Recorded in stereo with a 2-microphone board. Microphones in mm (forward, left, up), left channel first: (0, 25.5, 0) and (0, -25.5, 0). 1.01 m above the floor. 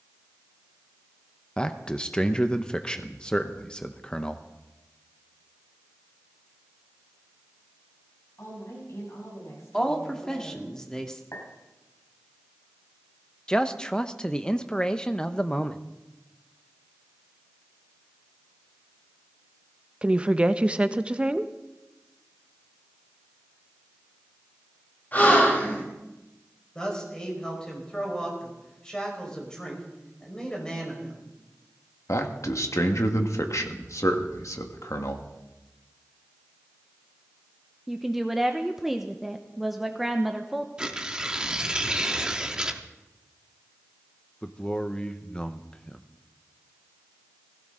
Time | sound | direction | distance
1.6 | a man speaking | 15° left (ahead or behind) | 0.7 m
8.4 | a woman speaking | 70° left (ahead or behind) | 8 m
9.7 | a woman speaking | 10° left (ahead or behind) | 1.9 m
11.3 | a clink | 75° left (ahead or behind) | 5 m
13.5 | a man speaking | 15° left (ahead or behind) | 0.8 m
20.0 | a woman speaking | 20° right (ahead or behind) | 0.7 m
25.1 | a gasp | 35° left (ahead or behind) | 10 m
26.8 | a man speaking | 15° left (ahead or behind) | 5 m
32.1 | a man speaking | 70° left (ahead or behind) | 1.6 m
37.9 | a woman speaking | 5° right (ahead or behind) | 0.8 m
40.8 | tearing paper | 15° right (ahead or behind) | 1.0 m
44.4 | a man speaking | 20° left (ahead or behind) | 0.9 m